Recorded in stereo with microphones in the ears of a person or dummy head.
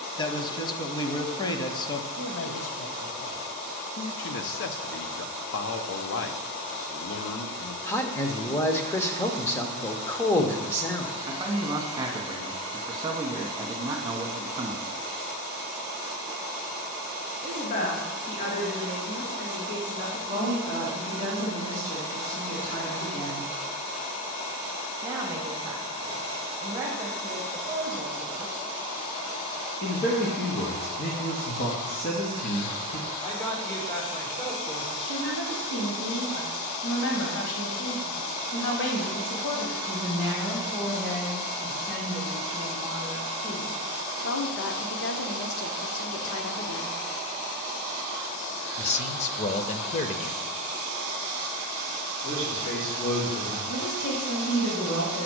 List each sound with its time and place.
0.2 s a man speaking: 25° left (ahead or behind), 0.7 m
2.2 s a man speaking: 70° left (ahead or behind), 1.3 m
4.0 s a man speaking: 55° left (ahead or behind), 0.6 m
7.9 s a man speaking: 10° left (ahead or behind), 0.6 m
11.3 s a man speaking: 25° right (ahead or behind), 1.1 m
17.4 s a woman speaking: 40° left (ahead or behind), 1.8 m
20.3 s a woman speaking: 30° left (ahead or behind), 2 m
25.0 s a woman speaking: 20° right (ahead or behind), 1.1 m
29.8 s a man speaking: 45° left (ahead or behind), 1.0 m
33.2 s a woman speaking: 15° left (ahead or behind), 1.7 m
35.0 s a woman speaking: 80° left, 2.5 m
39.9 s a woman speaking: 15° left (ahead or behind), 2.5 m
44.2 s a woman speaking: 65° left (ahead or behind), 0.7 m
48.8 s a man speaking: 35° left (ahead or behind), 0.6 m
52.2 s a man speaking: 40° left (ahead or behind), 4 m
53.7 s a woman speaking: 90° left, 3.5 m